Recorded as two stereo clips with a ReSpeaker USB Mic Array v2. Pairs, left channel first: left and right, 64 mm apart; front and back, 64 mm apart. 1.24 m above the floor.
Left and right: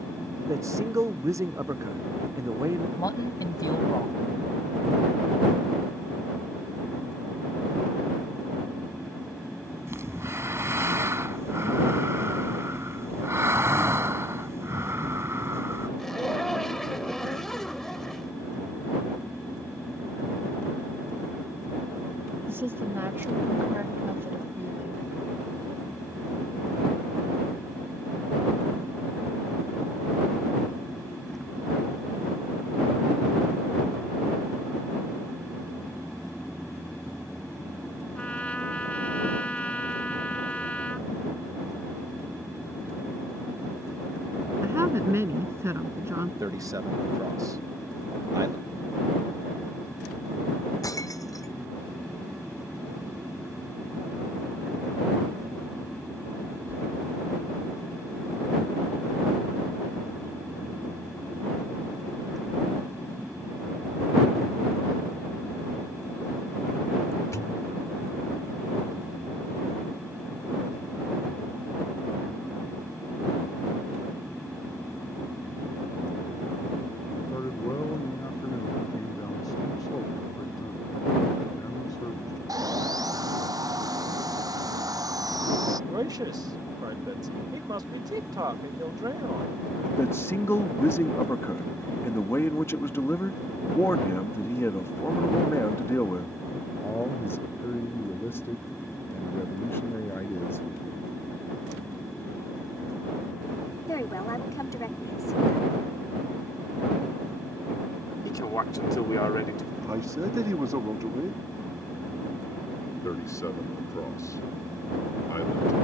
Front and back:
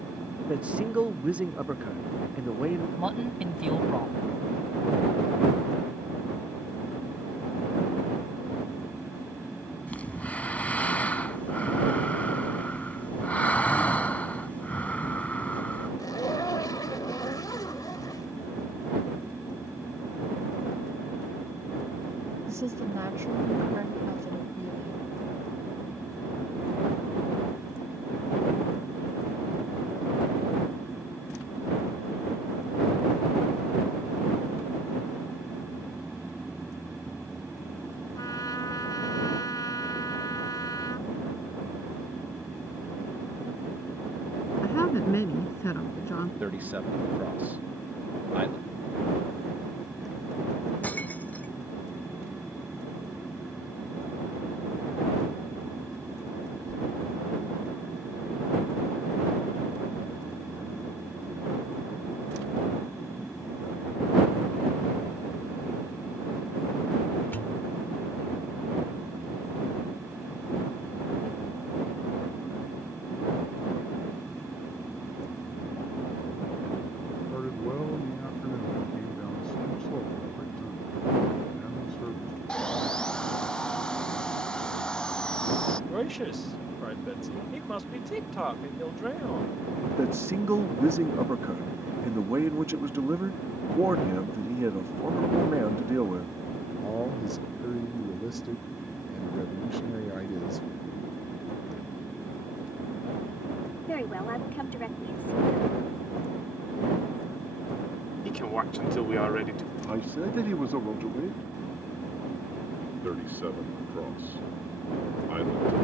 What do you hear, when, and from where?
0.5 s a man speaking: 115° right
3.0 s a man speaking: 105° left
9.9 s breathing: 60° right
16.0 s a zipper: 5° left
22.5 s a woman speaking: 140° right
38.1 s a trumpet: 20° left
44.6 s a woman speaking: 45° right
46.4 s a man speaking: 115° right
50.8 s breaking glass: 65° left
56.7 s a whoosh: 155° right
67.3 s a pop: 60° left
77.3 s a man speaking: 75° left
82.5 s sawing: 75° right
85.9 s a man speaking: 90° right
90.0 s a man speaking: 135° left
96.8 s a man speaking: 95° left
103.9 s a woman speaking: 60° left
108.2 s a man speaking: 75° left
109.8 s a man speaking: 120° right
113.0 s a man speaking: 120° left